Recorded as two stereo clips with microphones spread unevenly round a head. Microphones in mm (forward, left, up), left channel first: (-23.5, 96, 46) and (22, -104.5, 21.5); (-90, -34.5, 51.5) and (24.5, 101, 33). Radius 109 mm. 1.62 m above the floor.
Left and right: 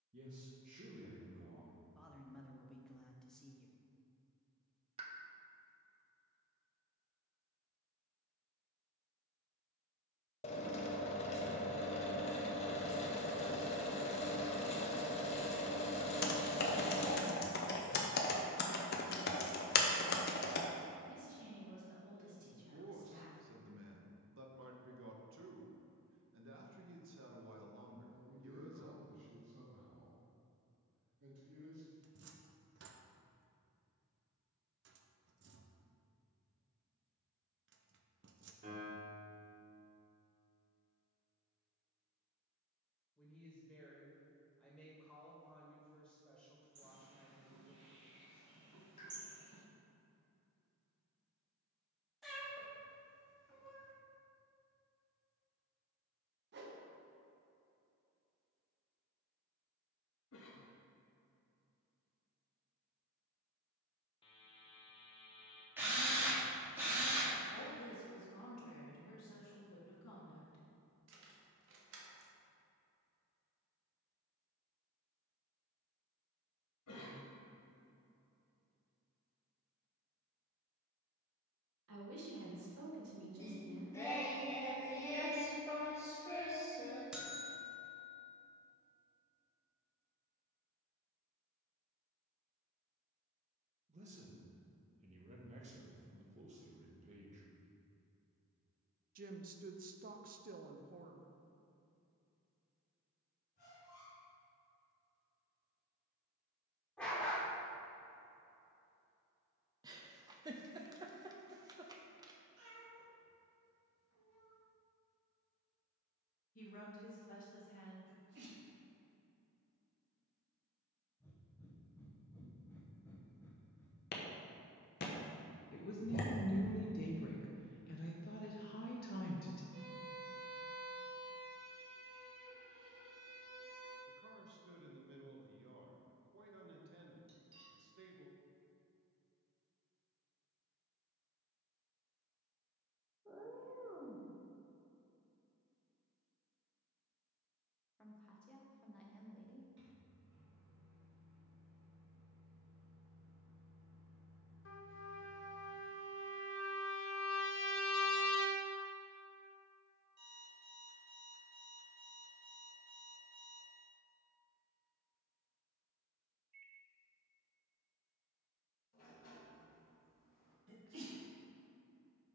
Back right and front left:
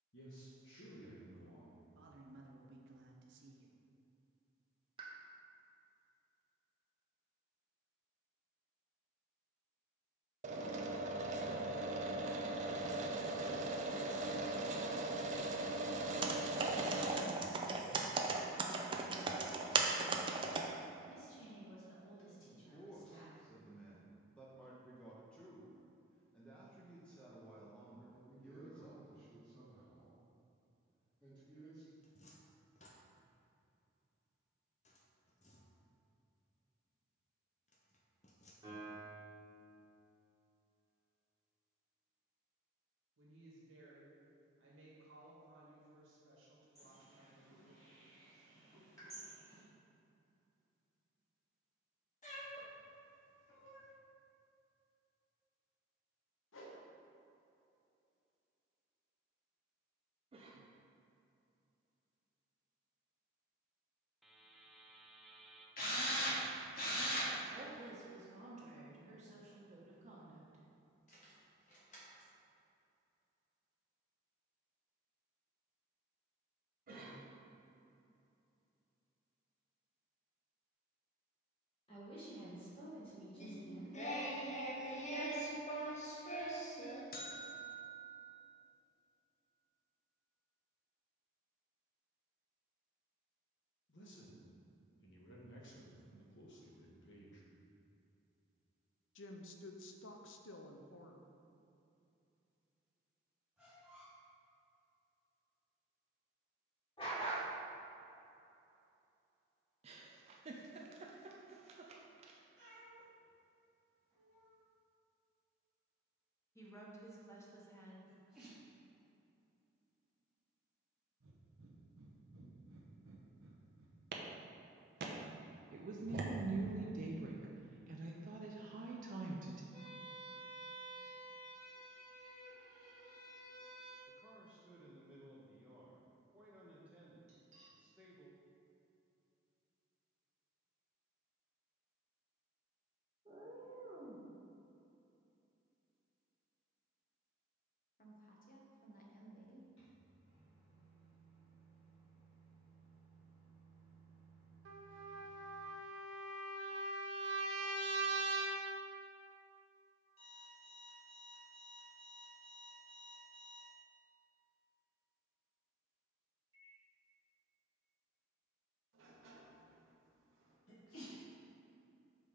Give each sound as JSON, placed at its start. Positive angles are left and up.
{"t": 0.1, "sound": "a man speaking", "azimuth_deg": -135, "distance_m": 1.4}
{"t": 1.9, "sound": "a man speaking", "azimuth_deg": 15, "distance_m": 0.9}
{"t": 5.0, "sound": "a pop", "azimuth_deg": -15, "distance_m": 0.7}
{"t": 10.4, "sound": "a drill", "azimuth_deg": 80, "distance_m": 0.6}
{"t": 16.2, "sound": "typing on a keyboard", "azimuth_deg": 110, "distance_m": 0.6}
{"t": 21.1, "sound": "a woman speaking", "azimuth_deg": -130, "distance_m": 2.5}
{"t": 22.4, "sound": "a man speaking", "azimuth_deg": -50, "distance_m": 1.0}
{"t": 28.1, "sound": "a man speaking", "azimuth_deg": -45, "distance_m": 2.0}
{"t": 32.0, "sound": "a cupboard door", "azimuth_deg": -95, "distance_m": 0.5}
{"t": 38.6, "sound": "a piano", "azimuth_deg": -25, "distance_m": 1.8}
{"t": 43.2, "sound": "a woman speaking", "azimuth_deg": 20, "distance_m": 1.8}
{"t": 46.8, "sound": "a bird", "azimuth_deg": -60, "distance_m": 2.0}
{"t": 49.0, "sound": "a pop", "azimuth_deg": 160, "distance_m": 2.5}
{"t": 52.2, "sound": "a cat meowing", "azimuth_deg": -170, "distance_m": 1.7}
{"t": 56.5, "sound": "a whoosh", "azimuth_deg": -115, "distance_m": 1.1}
{"t": 60.3, "sound": "a cough", "azimuth_deg": 110, "distance_m": 0.6}
{"t": 64.2, "sound": "a buzzer", "azimuth_deg": 145, "distance_m": 0.7}
{"t": 65.8, "sound": "a drill", "azimuth_deg": -160, "distance_m": 1.9}
{"t": 67.5, "sound": "a woman speaking", "azimuth_deg": 100, "distance_m": 1.2}
{"t": 71.1, "sound": "keys jangling", "azimuth_deg": -95, "distance_m": 1.1}
{"t": 76.9, "sound": "a cough", "azimuth_deg": 85, "distance_m": 1.6}
{"t": 81.9, "sound": "a woman speaking", "azimuth_deg": -65, "distance_m": 2.0}
{"t": 83.4, "sound": "singing", "azimuth_deg": 180, "distance_m": 1.1}
{"t": 87.1, "sound": "a buzzer", "azimuth_deg": -165, "distance_m": 1.0}
{"t": 93.9, "sound": "a man speaking", "azimuth_deg": -135, "distance_m": 1.3}
{"t": 99.2, "sound": "a woman speaking", "azimuth_deg": -130, "distance_m": 0.6}
{"t": 103.6, "sound": "a squeak", "azimuth_deg": 140, "distance_m": 2.5}
{"t": 107.0, "sound": "a dog barking", "azimuth_deg": 180, "distance_m": 1.8}
{"t": 109.8, "sound": "a giggle", "azimuth_deg": -5, "distance_m": 0.7}
{"t": 112.6, "sound": "a cat meowing", "azimuth_deg": -60, "distance_m": 2.0}
{"t": 116.5, "sound": "a woman speaking", "azimuth_deg": 155, "distance_m": 1.6}
{"t": 118.1, "sound": "a sneeze", "azimuth_deg": -40, "distance_m": 1.9}
{"t": 121.2, "sound": "breathing", "azimuth_deg": 25, "distance_m": 1.0}
{"t": 124.1, "sound": "a clap", "azimuth_deg": 70, "distance_m": 0.9}
{"t": 125.7, "sound": "a woman speaking", "azimuth_deg": 85, "distance_m": 0.7}
{"t": 129.7, "sound": "a violin", "azimuth_deg": -15, "distance_m": 1.6}
{"t": 134.1, "sound": "a man speaking", "azimuth_deg": -35, "distance_m": 1.1}
{"t": 137.3, "sound": "cutlery clinking", "azimuth_deg": -10, "distance_m": 1.2}
{"t": 143.2, "sound": "a cat meowing", "azimuth_deg": 10, "distance_m": 0.8}
{"t": 148.0, "sound": "a woman speaking", "azimuth_deg": -175, "distance_m": 1.4}
{"t": 149.8, "sound": "a microwave", "azimuth_deg": -115, "distance_m": 2.5}
{"t": 154.7, "sound": "a trumpet", "azimuth_deg": 70, "distance_m": 1.1}
{"t": 160.2, "sound": "an alarm clock", "azimuth_deg": -115, "distance_m": 2.0}
{"t": 166.5, "sound": "a microwave", "azimuth_deg": -25, "distance_m": 1.0}
{"t": 168.9, "sound": "a sliding door", "azimuth_deg": 50, "distance_m": 1.4}
{"t": 170.7, "sound": "a sneeze", "azimuth_deg": -110, "distance_m": 2.5}